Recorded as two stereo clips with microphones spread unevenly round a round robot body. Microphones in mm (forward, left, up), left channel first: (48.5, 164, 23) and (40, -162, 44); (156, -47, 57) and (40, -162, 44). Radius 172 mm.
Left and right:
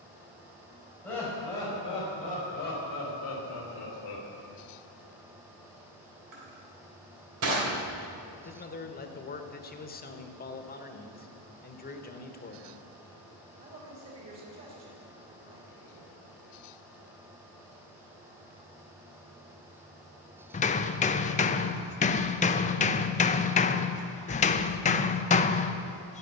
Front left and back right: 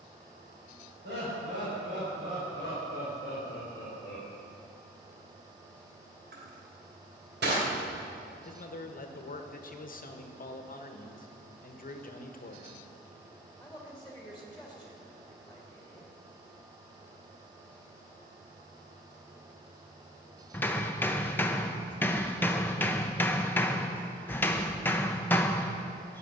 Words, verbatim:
His mother let the work that she was sewing fall upon her knees and drew Johnny toward her. I will consider your suggestion.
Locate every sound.
1.0 s laughter: 175° left, 5.5 m; by 4.3 s 110° left, 3.5 m
6.3 s crushing: 135° right, 3 m
8.4 s a man speaking: 35° left, 1.2 m
13.6 s a man speaking: 45° right, 2.5 m
20.5 s hammering: 120° left, 0.5 m